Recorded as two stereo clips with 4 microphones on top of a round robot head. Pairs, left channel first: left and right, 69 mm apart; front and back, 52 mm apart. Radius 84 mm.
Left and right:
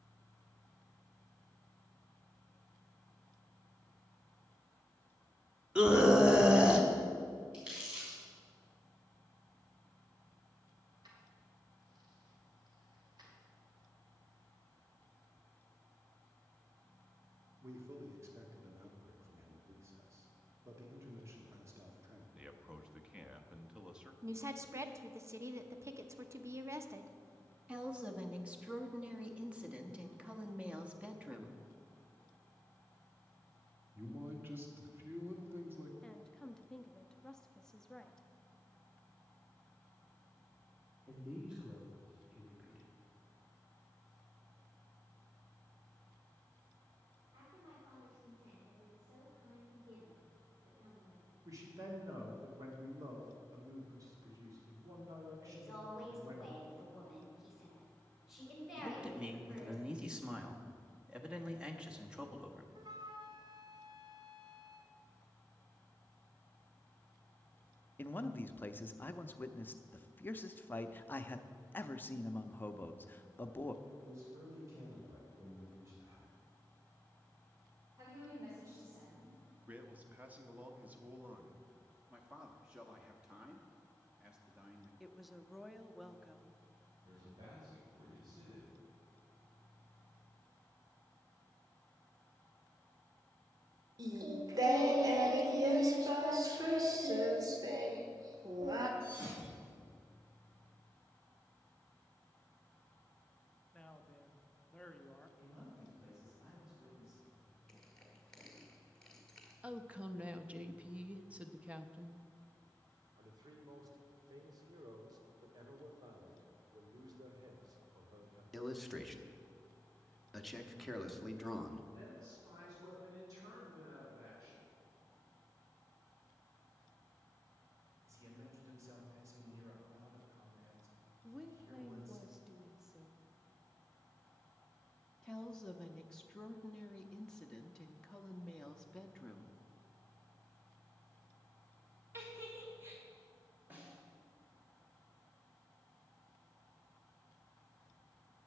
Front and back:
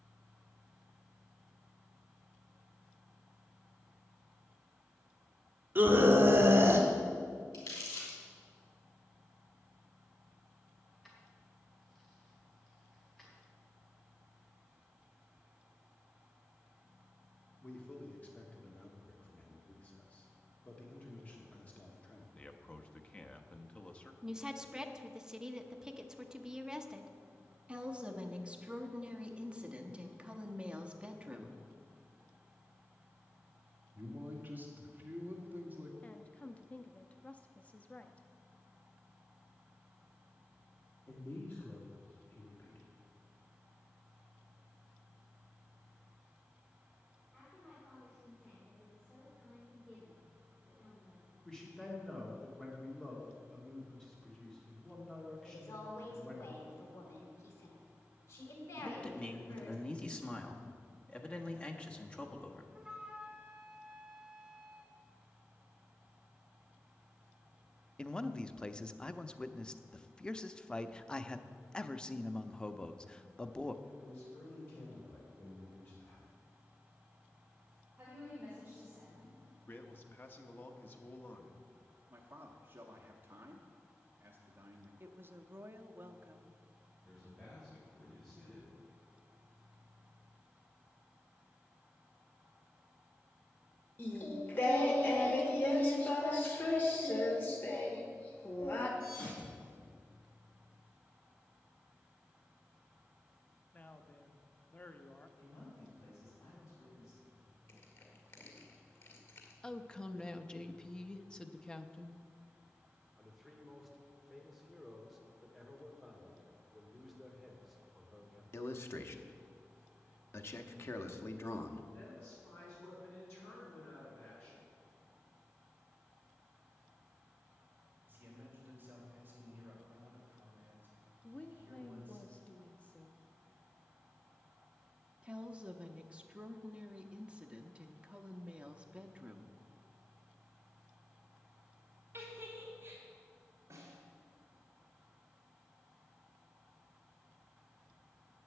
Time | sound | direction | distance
5.8 | a scream | 160° right | 1.6 m
7.5 | crumpling | 15° right | 3 m
11.0 | keys jangling | 80° right | 2.5 m
17.6 | a man speaking | 55° right | 1.4 m
22.4 | a man speaking | 30° right | 0.9 m
24.2 | a woman speaking | 110° right | 0.9 m
27.7 | a woman speaking | 140° right | 1.3 m
34.0 | a man speaking | 140° right | 1.8 m
36.0 | a woman speaking | 15° left | 0.6 m
41.1 | a man speaking | 20° right | 1.7 m
47.3 | a woman speaking | 80° right | 2.5 m
51.5 | a man speaking | 75° right | 1.8 m
55.5 | a woman speaking | 5° right | 3 m
58.8 | a man speaking | 35° right | 1.3 m
62.8 | a flute | 105° right | 1.2 m
68.0 | a man speaking | 55° left | 0.7 m
73.8 | a man speaking | 50° right | 3.5 m
78.0 | a woman speaking | 120° right | 2.5 m
79.7 | a man speaking | 35° right | 1.1 m
82.1 | a man speaking | 165° right | 1.0 m
85.0 | a woman speaking | straight behind | 0.8 m
87.0 | a man speaking | 80° right | 3.5 m
94.0 | singing | 55° right | 1.0 m
99.0 | a thud | 35° right | 4.5 m
103.7 | a man speaking | 25° left | 1.0 m
105.4 | a man speaking | 10° right | 4.5 m
107.7 | crushing | 10° left | 1.8 m
109.6 | a woman speaking | 50° right | 0.7 m
113.2 | a man speaking | 90° right | 1.7 m
118.5 | a man speaking | straight ahead | 1.1 m
121.9 | a woman speaking | 50° right | 5 m
128.1 | a man speaking | 130° right | 3 m
131.2 | a woman speaking | 20° right | 0.8 m
135.2 | a woman speaking | 155° left | 0.7 m
142.1 | a giggle | 140° right | 2 m
143.7 | a snare drum | 155° right | 2.5 m